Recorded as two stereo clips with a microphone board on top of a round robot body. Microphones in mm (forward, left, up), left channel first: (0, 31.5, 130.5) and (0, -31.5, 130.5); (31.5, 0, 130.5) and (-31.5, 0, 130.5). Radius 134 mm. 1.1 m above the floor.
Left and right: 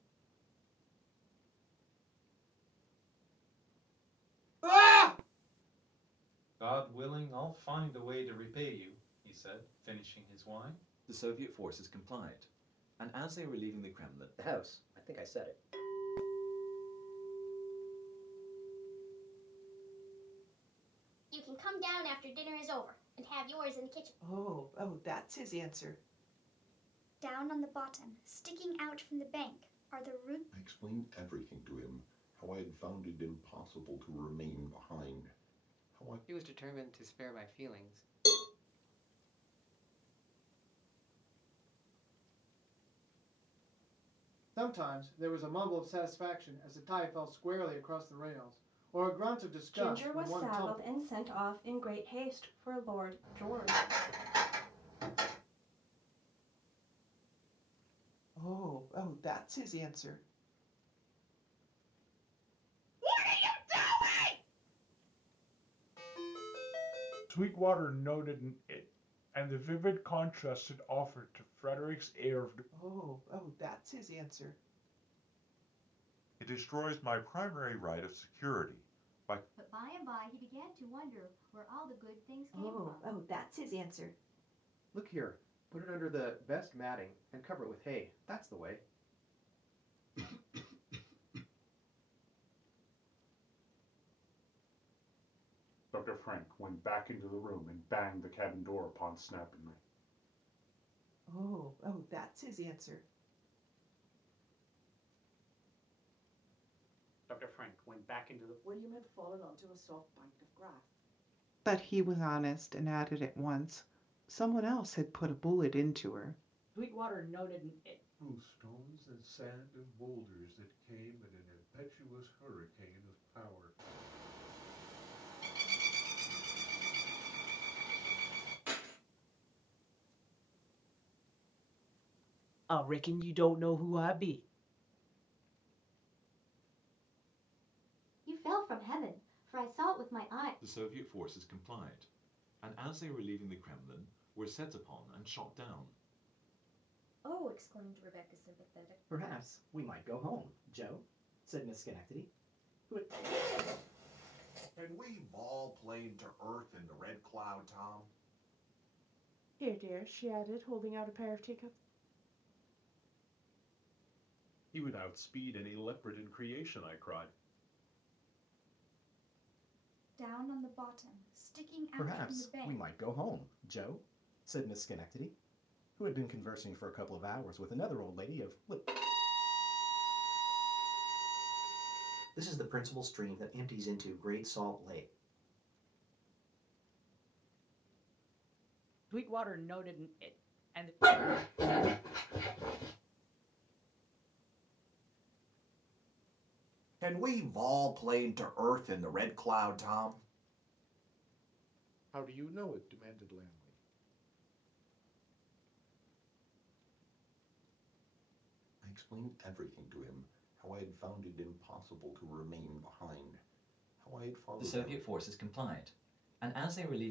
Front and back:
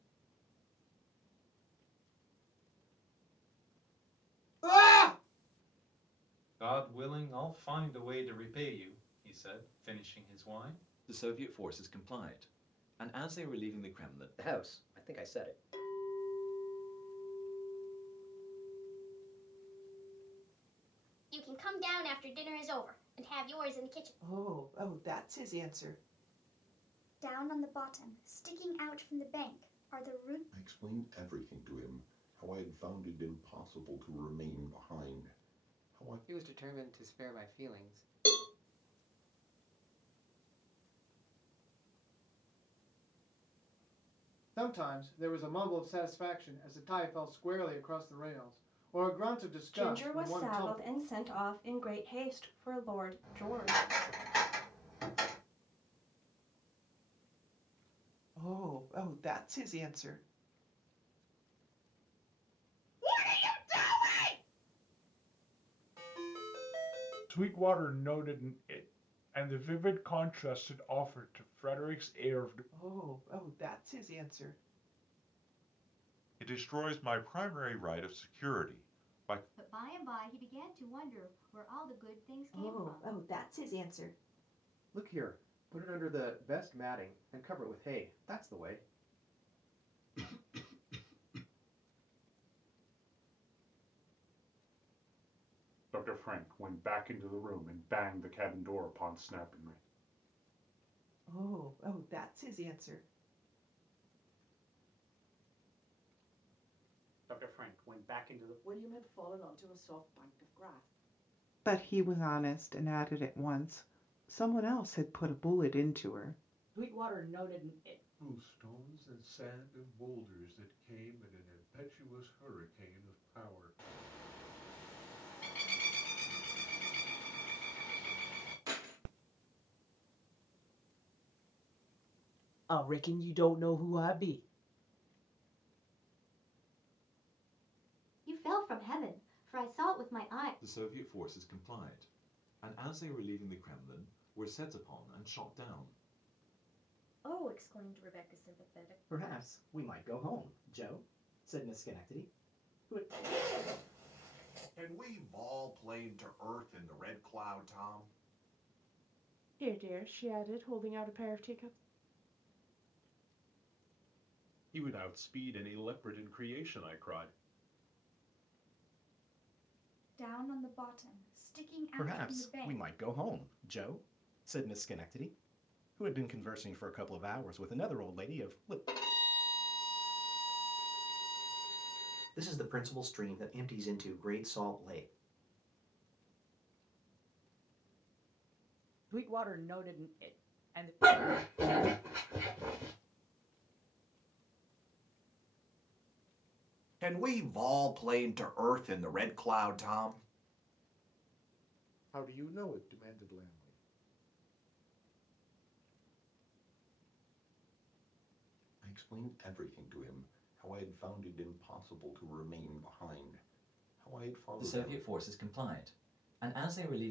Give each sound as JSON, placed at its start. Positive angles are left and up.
{"t": 4.6, "sound": "a scream", "azimuth_deg": -25, "distance_m": 1.0}
{"t": 6.6, "sound": "a man speaking", "azimuth_deg": -100, "distance_m": 1.4}
{"t": 11.1, "sound": "a man speaking", "azimuth_deg": -80, "distance_m": 1.0}
{"t": 14.4, "sound": "a man speaking", "azimuth_deg": -90, "distance_m": 1.1}
{"t": 15.7, "sound": "a clink", "azimuth_deg": -15, "distance_m": 0.8}
{"t": 21.3, "sound": "a woman speaking", "azimuth_deg": -90, "distance_m": 1.7}
{"t": 24.2, "sound": "a woman speaking", "azimuth_deg": 170, "distance_m": 0.9}
{"t": 27.2, "sound": "a woman speaking", "azimuth_deg": 0, "distance_m": 0.9}
{"t": 30.5, "sound": "a man speaking", "azimuth_deg": 175, "distance_m": 1.1}
{"t": 36.3, "sound": "a man speaking", "azimuth_deg": -175, "distance_m": 0.9}
{"t": 38.2, "sound": "a cowbell", "azimuth_deg": 65, "distance_m": 0.5}
{"t": 44.6, "sound": "a man speaking", "azimuth_deg": -75, "distance_m": 1.0}
{"t": 49.7, "sound": "a woman speaking", "azimuth_deg": -90, "distance_m": 1.6}
{"t": 53.2, "sound": "dishes clattering", "azimuth_deg": -85, "distance_m": 1.6}
{"t": 58.4, "sound": "a woman speaking", "azimuth_deg": 100, "distance_m": 0.8}
{"t": 63.0, "sound": "a shout", "azimuth_deg": -40, "distance_m": 0.6}
{"t": 66.0, "sound": "a ringtone", "azimuth_deg": 135, "distance_m": 1.0}
{"t": 67.3, "sound": "a man speaking", "azimuth_deg": 55, "distance_m": 0.7}
{"t": 72.7, "sound": "a woman speaking", "azimuth_deg": -115, "distance_m": 0.9}
{"t": 76.4, "sound": "a man speaking", "azimuth_deg": 70, "distance_m": 0.7}
{"t": 79.6, "sound": "a woman speaking", "azimuth_deg": -90, "distance_m": 1.8}
{"t": 82.5, "sound": "a woman speaking", "azimuth_deg": -30, "distance_m": 0.7}
{"t": 84.9, "sound": "a man speaking", "azimuth_deg": -160, "distance_m": 0.8}
{"t": 90.2, "sound": "a cough", "azimuth_deg": -80, "distance_m": 1.6}
{"t": 95.9, "sound": "a man speaking", "azimuth_deg": 105, "distance_m": 0.6}
{"t": 101.3, "sound": "a woman speaking", "azimuth_deg": -125, "distance_m": 0.6}
{"t": 107.3, "sound": "a man speaking", "azimuth_deg": 165, "distance_m": 0.9}
{"t": 108.6, "sound": "a woman speaking", "azimuth_deg": -75, "distance_m": 1.5}
{"t": 111.7, "sound": "a woman speaking", "azimuth_deg": 5, "distance_m": 0.6}
{"t": 116.8, "sound": "a man speaking", "azimuth_deg": 175, "distance_m": 0.9}
{"t": 118.2, "sound": "a man speaking", "azimuth_deg": -95, "distance_m": 1.5}
{"t": 123.8, "sound": "a bird", "azimuth_deg": -70, "distance_m": 1.1}
{"t": 128.7, "sound": "keys jangling", "azimuth_deg": -150, "distance_m": 1.0}
{"t": 132.7, "sound": "a woman speaking", "azimuth_deg": 10, "distance_m": 0.5}
{"t": 138.3, "sound": "a woman speaking", "azimuth_deg": -95, "distance_m": 1.6}
{"t": 140.6, "sound": "a man speaking", "azimuth_deg": -15, "distance_m": 1.2}
{"t": 147.2, "sound": "a woman speaking", "azimuth_deg": -65, "distance_m": 0.8}
{"t": 149.1, "sound": "a man speaking", "azimuth_deg": -40, "distance_m": 0.8}
{"t": 153.1, "sound": "a zipper", "azimuth_deg": -135, "distance_m": 1.3}
{"t": 154.8, "sound": "a man speaking", "azimuth_deg": -95, "distance_m": 1.5}
{"t": 159.6, "sound": "a woman speaking", "azimuth_deg": -125, "distance_m": 0.8}
{"t": 164.7, "sound": "a man speaking", "azimuth_deg": 135, "distance_m": 1.0}
{"t": 170.2, "sound": "a woman speaking", "azimuth_deg": -65, "distance_m": 1.2}
{"t": 172.0, "sound": "a man speaking", "azimuth_deg": 85, "distance_m": 0.7}
{"t": 178.9, "sound": "a violin", "azimuth_deg": -10, "distance_m": 0.7}
{"t": 182.4, "sound": "a man speaking", "azimuth_deg": -105, "distance_m": 1.1}
{"t": 189.1, "sound": "a man speaking", "azimuth_deg": -165, "distance_m": 0.6}
{"t": 191.0, "sound": "a dog barking", "azimuth_deg": 125, "distance_m": 0.9}
{"t": 197.0, "sound": "a man speaking", "azimuth_deg": -100, "distance_m": 1.0}
{"t": 202.1, "sound": "a man speaking", "azimuth_deg": -20, "distance_m": 0.9}
{"t": 208.8, "sound": "a man speaking", "azimuth_deg": -65, "distance_m": 1.3}
{"t": 214.6, "sound": "a man speaking", "azimuth_deg": -170, "distance_m": 1.5}